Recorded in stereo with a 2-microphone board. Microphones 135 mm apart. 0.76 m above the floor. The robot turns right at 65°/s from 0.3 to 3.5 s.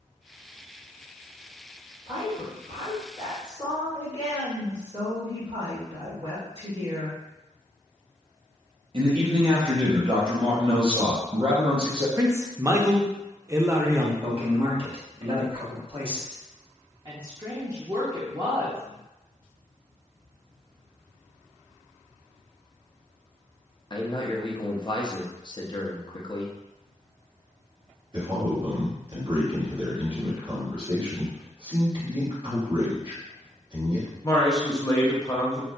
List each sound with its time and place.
2.0 s a woman speaking: 140° right, 1.9 m; by 7.2 s 45° right, 1.9 m
8.9 s a man speaking: 40° right (ahead or behind), 0.7 m
12.2 s a man speaking: 20° right (ahead or behind), 0.6 m
14.2 s a man speaking: 45° right (ahead or behind), 1.2 m
17.1 s a woman speaking: 35° right (ahead or behind), 0.7 m
23.9 s a man speaking: 35° left (ahead or behind), 0.6 m
28.1 s a man speaking: 40° right (ahead or behind), 1.7 m
34.2 s a man speaking: 30° left (ahead or behind), 0.8 m